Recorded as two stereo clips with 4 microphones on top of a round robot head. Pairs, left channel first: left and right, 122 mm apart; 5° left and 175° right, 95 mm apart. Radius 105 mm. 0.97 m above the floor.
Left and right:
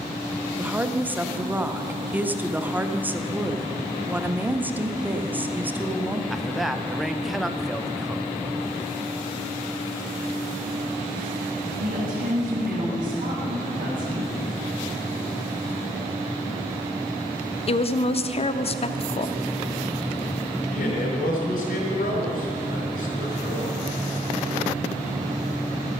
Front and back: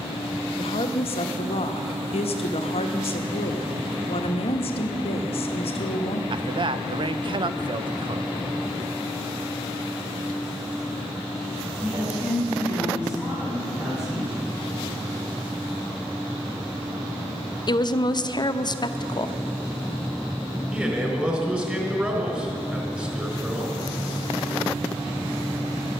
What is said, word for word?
The hardness of the rock is to the hardness of wood what a man's deep bass is to a woman. After that, the rain cannot fail to come. We attend to It was a most terrible spectacle. He enabled us to escape the rebels. That was their trouble.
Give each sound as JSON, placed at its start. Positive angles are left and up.
{"t": 0.6, "sound": "a woman speaking", "azimuth_deg": -15, "distance_m": 1.0}
{"t": 6.3, "sound": "a man speaking", "azimuth_deg": 180, "distance_m": 0.8}
{"t": 11.8, "sound": "a woman speaking", "azimuth_deg": -95, "distance_m": 7.0}
{"t": 17.7, "sound": "a woman speaking", "azimuth_deg": 50, "distance_m": 0.8}
{"t": 20.7, "sound": "a man speaking", "azimuth_deg": 110, "distance_m": 4.0}